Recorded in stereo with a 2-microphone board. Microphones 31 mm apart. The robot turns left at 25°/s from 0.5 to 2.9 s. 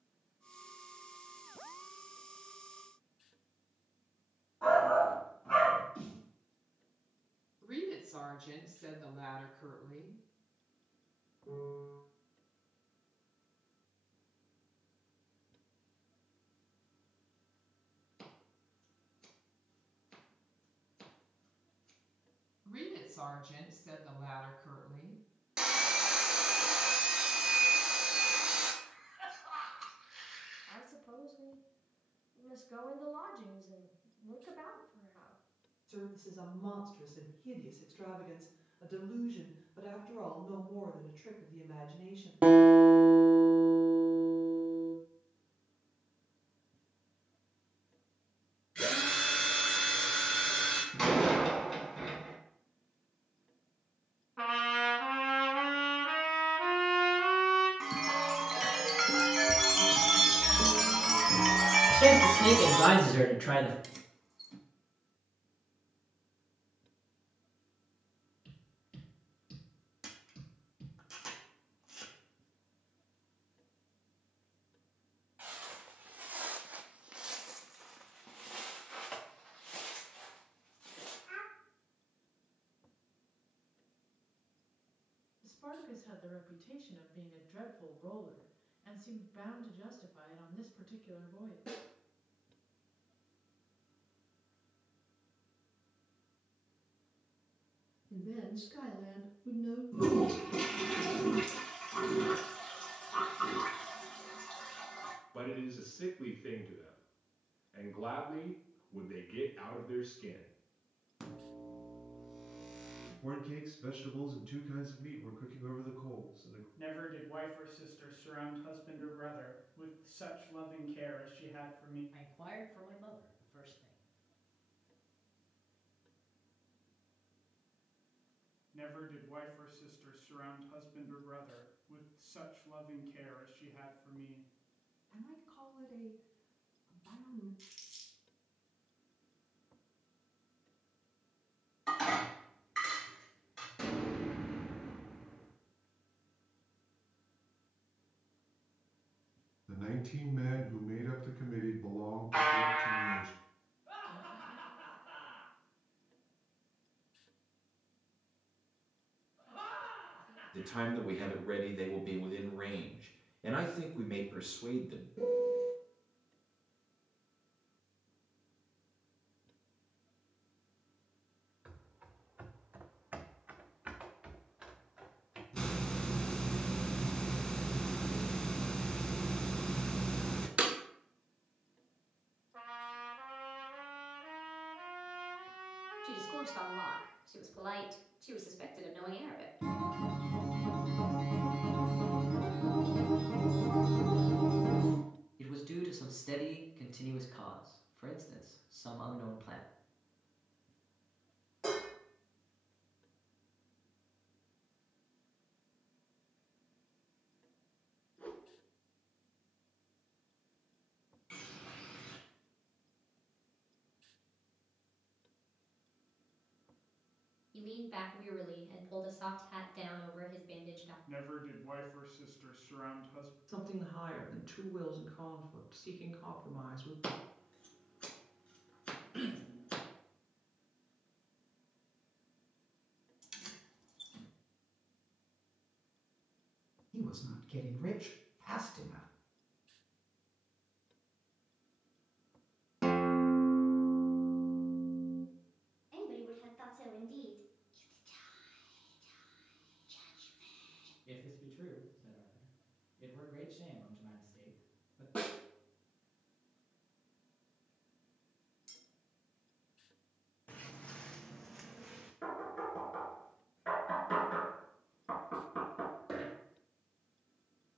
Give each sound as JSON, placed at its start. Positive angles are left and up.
{"t": 4.6, "sound": "a shout", "side_deg": 35, "distance_m": 2.0}
{"t": 6.0, "sound": "a snare drum", "side_deg": 25, "distance_m": 2.5}
{"t": 7.6, "sound": "a woman speaking", "side_deg": -15, "distance_m": 1.4}
{"t": 11.5, "sound": "a piano", "side_deg": 10, "distance_m": 2.5}
{"t": 18.2, "sound": "scissors", "side_deg": 20, "distance_m": 1.7}
{"t": 22.6, "sound": "a woman speaking", "side_deg": -25, "distance_m": 1.7}
{"t": 25.6, "sound": "sawing", "side_deg": -25, "distance_m": 0.8}
{"t": 28.8, "sound": "a cough", "side_deg": 0, "distance_m": 1.1}
{"t": 30.7, "sound": "a woman speaking", "side_deg": -10, "distance_m": 1.0}
{"t": 35.9, "sound": "a woman speaking", "side_deg": -5, "distance_m": 1.8}
{"t": 42.4, "sound": "a guitar", "side_deg": -55, "distance_m": 0.7}
{"t": 48.8, "sound": "a drill", "side_deg": 30, "distance_m": 2.5}
{"t": 50.9, "sound": "a door slam", "side_deg": 10, "distance_m": 1.3}
{"t": 54.4, "sound": "a trumpet", "side_deg": 10, "distance_m": 1.2}
{"t": 57.8, "sound": "a chime", "side_deg": -5, "distance_m": 0.6}
{"t": 61.9, "sound": "a man speaking", "side_deg": 40, "distance_m": 2.0}
{"t": 63.8, "sound": "keys jangling", "side_deg": -5, "distance_m": 0.7}
{"t": 68.5, "sound": "tapping", "side_deg": 30, "distance_m": 2.5}
{"t": 70.0, "sound": "a camera shutter", "side_deg": -10, "distance_m": 1.2}
{"t": 75.4, "sound": "footsteps", "side_deg": -65, "distance_m": 1.0}
{"t": 81.3, "sound": "a child speaking", "side_deg": 10, "distance_m": 1.2}
{"t": 85.4, "sound": "a woman speaking", "side_deg": 20, "distance_m": 1.6}
{"t": 91.7, "sound": "a snare drum", "side_deg": 30, "distance_m": 2.0}
{"t": 98.1, "sound": "a woman speaking", "side_deg": 25, "distance_m": 1.9}
{"t": 99.9, "sound": "a toilet flushing", "side_deg": 30, "distance_m": 1.5}
{"t": 105.3, "sound": "a man speaking", "side_deg": 25, "distance_m": 1.7}
{"t": 111.2, "sound": "a microwave", "side_deg": 5, "distance_m": 1.1}
{"t": 113.2, "sound": "a man speaking", "side_deg": -20, "distance_m": 2.0}
{"t": 116.8, "sound": "a man speaking", "side_deg": 45, "distance_m": 2.0}
{"t": 122.1, "sound": "a man speaking", "side_deg": 15, "distance_m": 1.2}
{"t": 128.7, "sound": "a man speaking", "side_deg": -10, "distance_m": 1.1}
{"t": 135.1, "sound": "a woman speaking", "side_deg": -15, "distance_m": 1.2}
{"t": 137.6, "sound": "crumpling", "side_deg": 0, "distance_m": 1.4}
{"t": 141.9, "sound": "dishes clattering", "side_deg": 15, "distance_m": 1.8}
{"t": 143.8, "sound": "an explosion", "side_deg": 15, "distance_m": 1.4}
{"t": 149.7, "sound": "a man speaking", "side_deg": -30, "distance_m": 1.7}
{"t": 152.3, "sound": "a buzzer", "side_deg": 40, "distance_m": 2.0}
{"t": 153.9, "sound": "laughter", "side_deg": 45, "distance_m": 2.5}
{"t": 160.5, "sound": "a man speaking", "side_deg": -15, "distance_m": 1.9}
{"t": 165.2, "sound": "a piano", "side_deg": -5, "distance_m": 0.8}
{"t": 171.7, "sound": "running footsteps", "side_deg": -35, "distance_m": 1.0}
{"t": 175.5, "sound": "a hiss", "side_deg": 30, "distance_m": 0.6}
{"t": 180.6, "sound": "breaking glass", "side_deg": -45, "distance_m": 0.8}
{"t": 182.5, "sound": "a trumpet", "side_deg": -35, "distance_m": 1.0}
{"t": 186.0, "sound": "a woman speaking", "side_deg": -15, "distance_m": 1.4}
{"t": 189.6, "sound": "a guitar", "side_deg": -20, "distance_m": 1.3}
{"t": 195.4, "sound": "a man speaking", "side_deg": 10, "distance_m": 1.2}
{"t": 201.6, "sound": "dishes clattering", "side_deg": 5, "distance_m": 2.5}
{"t": 208.2, "sound": "a whoosh", "side_deg": 55, "distance_m": 0.7}
{"t": 211.3, "sound": "a bird", "side_deg": 35, "distance_m": 1.3}
{"t": 217.5, "sound": "a woman speaking", "side_deg": 5, "distance_m": 1.9}
{"t": 221.1, "sound": "a man speaking", "side_deg": -5, "distance_m": 1.1}
{"t": 223.5, "sound": "a woman speaking", "side_deg": 0, "distance_m": 1.6}
{"t": 227.0, "sound": "scissors", "side_deg": 40, "distance_m": 1.6}
{"t": 229.1, "sound": "throat clearing", "side_deg": -5, "distance_m": 0.8}
{"t": 233.2, "sound": "keys jangling", "side_deg": -20, "distance_m": 0.7}
{"t": 236.9, "sound": "a woman speaking", "side_deg": -20, "distance_m": 1.6}
{"t": 242.8, "sound": "a guitar", "side_deg": -5, "distance_m": 0.6}
{"t": 245.9, "sound": "a woman speaking", "side_deg": 0, "distance_m": 3.0}
{"t": 247.7, "sound": "whispering", "side_deg": 30, "distance_m": 1.4}
{"t": 251.1, "sound": "a man speaking", "side_deg": 15, "distance_m": 1.8}
{"t": 255.2, "sound": "a snare drum", "side_deg": 40, "distance_m": 2.0}
{"t": 258.7, "sound": "cutlery clinking", "side_deg": 10, "distance_m": 1.6}
{"t": 260.5, "sound": "footsteps", "side_deg": 65, "distance_m": 0.7}
{"t": 262.2, "sound": "knocking", "side_deg": 30, "distance_m": 1.3}
{"t": 266.1, "sound": "a dropped coin", "side_deg": 10, "distance_m": 2.5}